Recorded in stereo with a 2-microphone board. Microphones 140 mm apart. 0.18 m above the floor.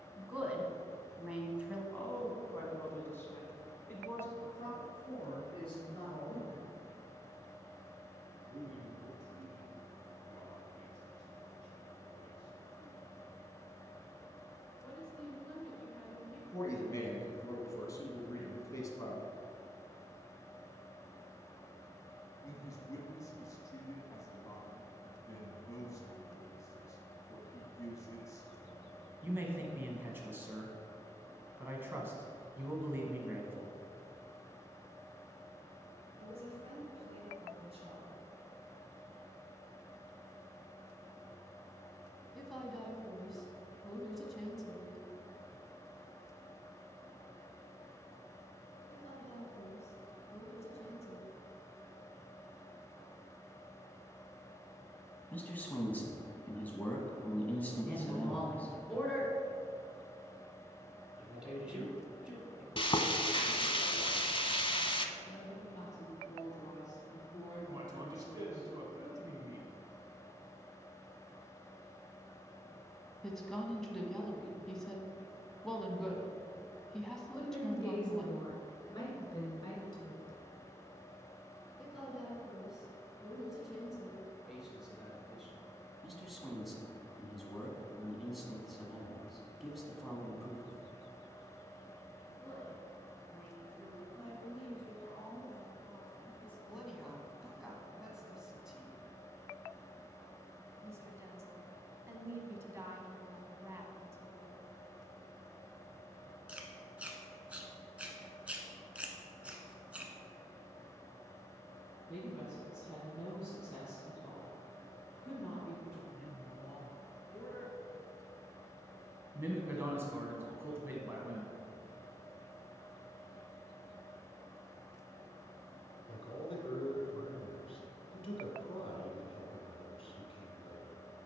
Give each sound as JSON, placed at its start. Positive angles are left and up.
{"t": 0.2, "sound": "a woman speaking", "side_deg": -10, "distance_m": 1.0}
{"t": 1.9, "sound": "a woman speaking", "side_deg": 15, "distance_m": 1.4}
{"t": 4.4, "sound": "a man speaking", "side_deg": 40, "distance_m": 2.5}
{"t": 8.3, "sound": "a man speaking", "side_deg": -60, "distance_m": 2.0}
{"t": 14.8, "sound": "a woman speaking", "side_deg": 5, "distance_m": 2.5}
{"t": 16.5, "sound": "a man speaking", "side_deg": 25, "distance_m": 1.3}
{"t": 22.4, "sound": "a man speaking", "side_deg": 25, "distance_m": 1.2}
{"t": 29.2, "sound": "a man speaking", "side_deg": -15, "distance_m": 1.2}
{"t": 36.2, "sound": "a woman speaking", "side_deg": -50, "distance_m": 2.0}
{"t": 42.4, "sound": "a woman speaking", "side_deg": 0, "distance_m": 1.2}
{"t": 48.9, "sound": "a woman speaking", "side_deg": 55, "distance_m": 2.0}
{"t": 55.3, "sound": "a man speaking", "side_deg": 15, "distance_m": 1.0}
{"t": 57.8, "sound": "a man speaking", "side_deg": 5, "distance_m": 2.0}
{"t": 61.2, "sound": "a man speaking", "side_deg": -5, "distance_m": 1.9}
{"t": 62.8, "sound": "frying", "side_deg": 40, "distance_m": 0.5}
{"t": 65.2, "sound": "a woman speaking", "side_deg": 20, "distance_m": 2.0}
{"t": 67.7, "sound": "a man speaking", "side_deg": -30, "distance_m": 1.3}
{"t": 73.2, "sound": "a woman speaking", "side_deg": 5, "distance_m": 1.1}
{"t": 77.3, "sound": "a woman speaking", "side_deg": 20, "distance_m": 1.6}
{"t": 81.8, "sound": "a woman speaking", "side_deg": -5, "distance_m": 2.5}
{"t": 84.5, "sound": "a man speaking", "side_deg": -5, "distance_m": 2.5}
{"t": 86.0, "sound": "a man speaking", "side_deg": 0, "distance_m": 1.6}
{"t": 92.3, "sound": "a woman speaking", "side_deg": 15, "distance_m": 2.5}
{"t": 94.1, "sound": "a woman speaking", "side_deg": 40, "distance_m": 2.0}
{"t": 96.7, "sound": "a woman speaking", "side_deg": -5, "distance_m": 1.2}
{"t": 100.8, "sound": "a woman speaking", "side_deg": -20, "distance_m": 1.1}
{"t": 106.5, "sound": "chewing", "side_deg": -10, "distance_m": 1.0}
{"t": 112.1, "sound": "a woman speaking", "side_deg": -5, "distance_m": 1.7}
{"t": 116.1, "sound": "a man speaking", "side_deg": 0, "distance_m": 2.5}
{"t": 119.3, "sound": "a man speaking", "side_deg": -15, "distance_m": 1.0}
{"t": 126.1, "sound": "a man speaking", "side_deg": 45, "distance_m": 1.4}